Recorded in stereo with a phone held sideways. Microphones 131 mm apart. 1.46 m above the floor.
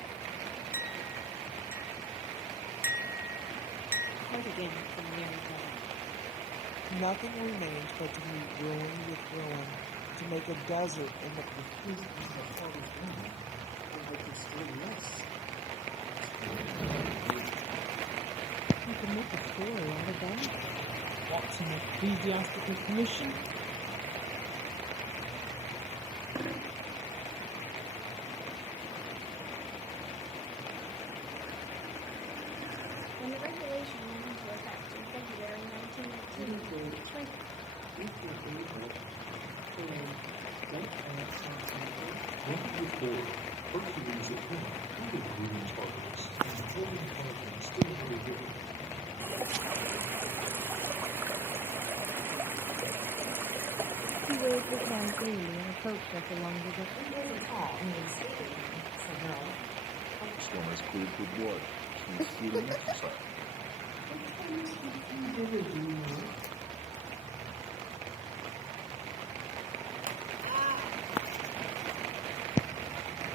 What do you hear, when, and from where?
0.7 s a clink: 15° right (ahead or behind), 1.7 m
4.2 s a woman speaking: 60° left (ahead or behind), 1.9 m
6.9 s a woman speaking: 60° left (ahead or behind), 0.6 m
11.6 s a man speaking: 85° left, 2.5 m
16.5 s a cupboard door: 10° left (ahead or behind), 0.7 m
18.9 s a woman speaking: 50° left (ahead or behind), 0.7 m
21.3 s a woman speaking: 50° right (ahead or behind), 1.3 m
26.4 s a dropped coin: 20° right (ahead or behind), 5 m
33.2 s a woman speaking: 5° left (ahead or behind), 1.6 m
36.3 s a woman speaking: 80° right, 3.5 m
42.4 s a man speaking: 50° left (ahead or behind), 3.5 m
49.2 s dripping: 15° right (ahead or behind), 0.5 m
54.3 s a woman speaking: 10° left (ahead or behind), 0.7 m
57.0 s a woman speaking: 15° left (ahead or behind), 6 m
60.4 s a man speaking: 45° right (ahead or behind), 1.1 m
62.2 s a giggle: 25° left (ahead or behind), 0.6 m
64.1 s a woman speaking: 60° right (ahead or behind), 5 m
70.1 s a scream: 85° right, 3.5 m